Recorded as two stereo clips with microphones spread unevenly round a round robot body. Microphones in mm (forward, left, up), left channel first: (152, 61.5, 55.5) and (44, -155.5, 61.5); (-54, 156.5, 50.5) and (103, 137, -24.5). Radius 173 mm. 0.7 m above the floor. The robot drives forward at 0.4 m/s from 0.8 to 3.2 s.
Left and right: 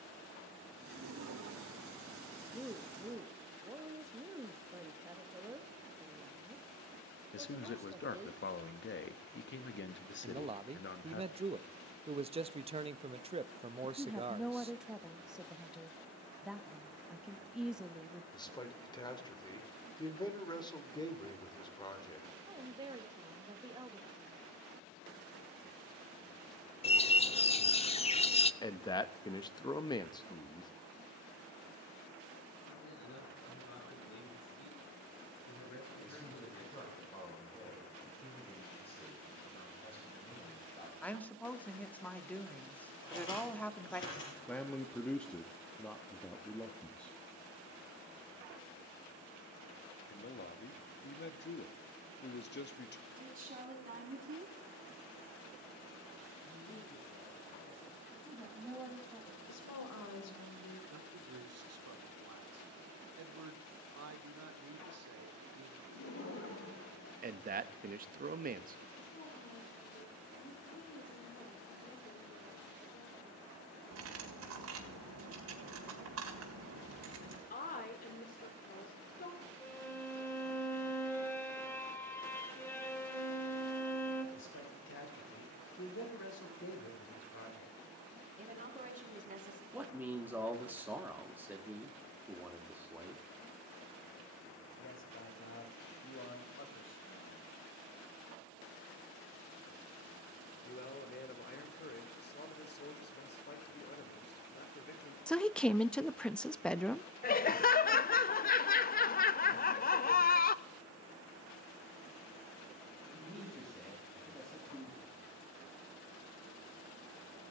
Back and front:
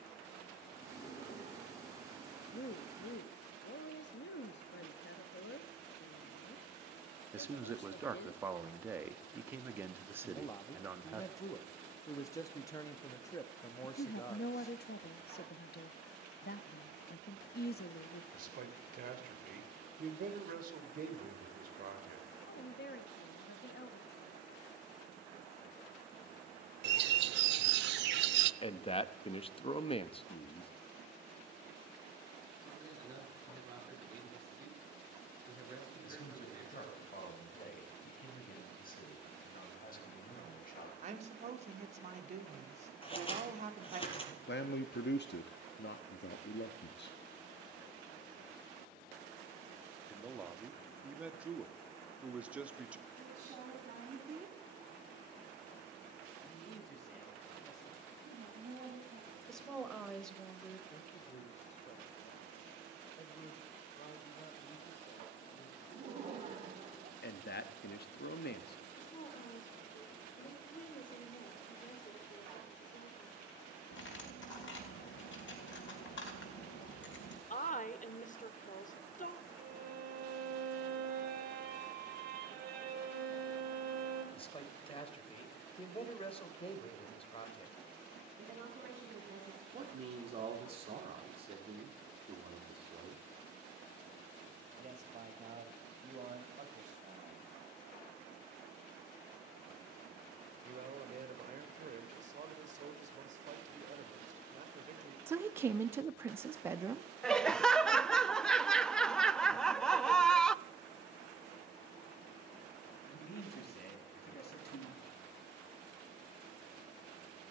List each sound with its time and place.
0.9 s laughter: 110° right, 1.9 m; by 2.4 s 125° right, 2 m
2.5 s a woman speaking: 155° left, 0.6 m; by 8.3 s 170° left, 0.8 m
7.3 s a man speaking: 40° left, 1.0 m
10.2 s a man speaking: 80° right, 0.7 m
13.8 s a woman speaking: 155° left, 0.8 m
18.3 s a man speaking: 10° right, 2.5 m
22.5 s a woman speaking: straight behind, 1.2 m
26.8 s a bird: 5° right, 0.7 m
28.6 s a man speaking: 100° left, 0.8 m
32.6 s a man speaking: 60° left, 10 m
36.0 s a man speaking: 135° left, 4.5 m
41.0 s a woman speaking: 20° right, 1.9 m
43.0 s scissors: 120° left, 5.5 m
44.5 s a man speaking: 145° left, 0.9 m
50.1 s a man speaking: 45° left, 1.5 m
53.1 s a woman speaking: 60° right, 7 m
56.4 s a man speaking: 80° left, 7 m
58.1 s a woman speaking: 15° right, 5 m
59.5 s a woman speaking: 80° left, 3 m
60.9 s a man speaking: 110° right, 2 m
65.9 s laughter: 35° left, 4 m
67.2 s a man speaking: 150° right, 0.8 m
69.0 s a woman speaking: 125° left, 2 m
73.9 s cutlery clinking: 160° right, 2 m
77.5 s a woman speaking: 125° left, 1.8 m
79.6 s a violin: 15° right, 3 m
84.3 s a man speaking: 110° left, 3.5 m
88.4 s a woman speaking: 60° right, 7 m
89.7 s a man speaking: 35° right, 1.9 m
94.8 s a man speaking: 30° left, 3 m
100.6 s a man speaking: 20° left, 2.5 m
105.3 s a woman speaking: 20° right, 0.5 m
107.2 s laughter: 50° left, 0.6 m
113.0 s a man speaking: 150° left, 4 m